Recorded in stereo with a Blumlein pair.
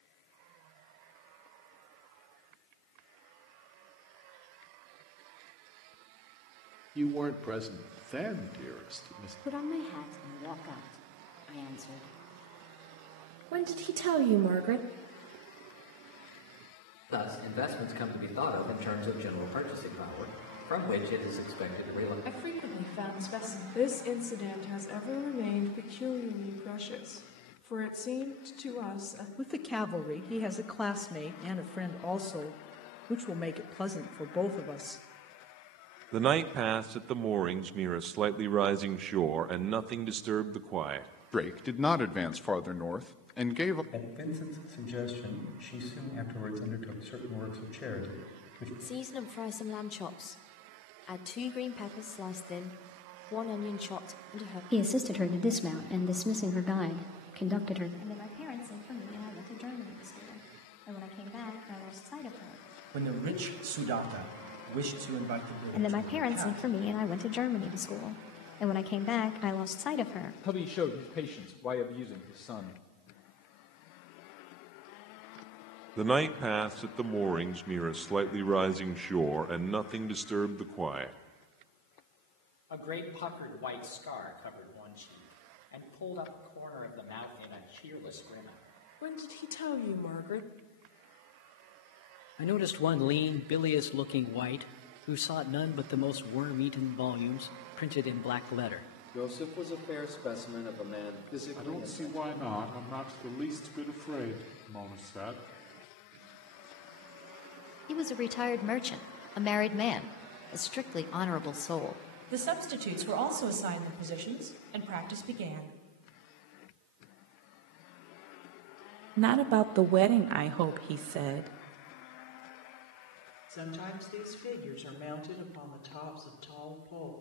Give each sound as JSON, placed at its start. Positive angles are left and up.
{"t": 7.0, "sound": "a man speaking", "azimuth_deg": -10, "distance_m": 1.1}
{"t": 9.4, "sound": "a woman speaking", "azimuth_deg": 20, "distance_m": 1.4}
{"t": 13.5, "sound": "a woman speaking", "azimuth_deg": -50, "distance_m": 0.7}
{"t": 17.1, "sound": "a man speaking", "azimuth_deg": 65, "distance_m": 1.8}
{"t": 22.2, "sound": "a woman speaking", "azimuth_deg": 55, "distance_m": 2.0}
{"t": 23.8, "sound": "a woman speaking", "azimuth_deg": 35, "distance_m": 1.6}
{"t": 29.4, "sound": "a woman speaking", "azimuth_deg": 10, "distance_m": 1.0}
{"t": 36.1, "sound": "a man speaking", "azimuth_deg": -30, "distance_m": 0.6}
{"t": 41.3, "sound": "a man speaking", "azimuth_deg": 10, "distance_m": 0.5}
{"t": 43.9, "sound": "a man speaking", "azimuth_deg": 30, "distance_m": 2.5}
{"t": 48.8, "sound": "a woman speaking", "azimuth_deg": 25, "distance_m": 0.9}
{"t": 54.7, "sound": "a woman speaking", "azimuth_deg": 5, "distance_m": 1.1}
{"t": 58.0, "sound": "a woman speaking", "azimuth_deg": 20, "distance_m": 2.0}
{"t": 62.9, "sound": "a man speaking", "azimuth_deg": -50, "distance_m": 1.3}
{"t": 65.7, "sound": "a woman speaking", "azimuth_deg": 30, "distance_m": 0.8}
{"t": 70.4, "sound": "a man speaking", "azimuth_deg": 30, "distance_m": 0.8}
{"t": 76.0, "sound": "a man speaking", "azimuth_deg": -15, "distance_m": 0.6}
{"t": 82.7, "sound": "a man speaking", "azimuth_deg": 65, "distance_m": 1.7}
{"t": 89.0, "sound": "a woman speaking", "azimuth_deg": 65, "distance_m": 0.8}
{"t": 92.4, "sound": "a man speaking", "azimuth_deg": 55, "distance_m": 0.6}
{"t": 99.1, "sound": "a man speaking", "azimuth_deg": 30, "distance_m": 1.6}
{"t": 101.6, "sound": "a man speaking", "azimuth_deg": 5, "distance_m": 1.2}
{"t": 107.9, "sound": "a woman speaking", "azimuth_deg": 30, "distance_m": 0.7}
{"t": 112.3, "sound": "a woman speaking", "azimuth_deg": -55, "distance_m": 1.3}
{"t": 119.2, "sound": "a woman speaking", "azimuth_deg": -45, "distance_m": 0.6}
{"t": 123.5, "sound": "a woman speaking", "azimuth_deg": 60, "distance_m": 2.0}